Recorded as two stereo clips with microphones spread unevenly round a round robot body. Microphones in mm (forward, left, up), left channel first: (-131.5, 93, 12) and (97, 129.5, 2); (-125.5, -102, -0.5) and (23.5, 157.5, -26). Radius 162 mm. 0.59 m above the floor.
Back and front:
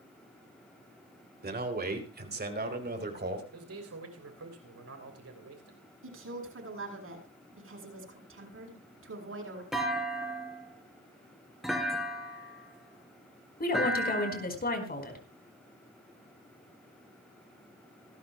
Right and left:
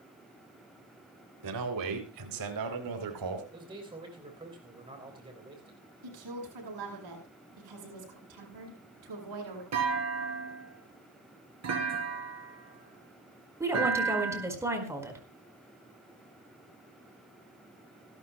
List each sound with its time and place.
1.4 s a man speaking: 55° left, 2.5 m; by 3.4 s 50° left, 3.5 m
3.5 s a man speaking: 15° right, 3 m
6.0 s a woman speaking: 35° left, 8.5 m
9.7 s a clunk: 100° left, 4 m
13.6 s a woman speaking: 140° left, 4.5 m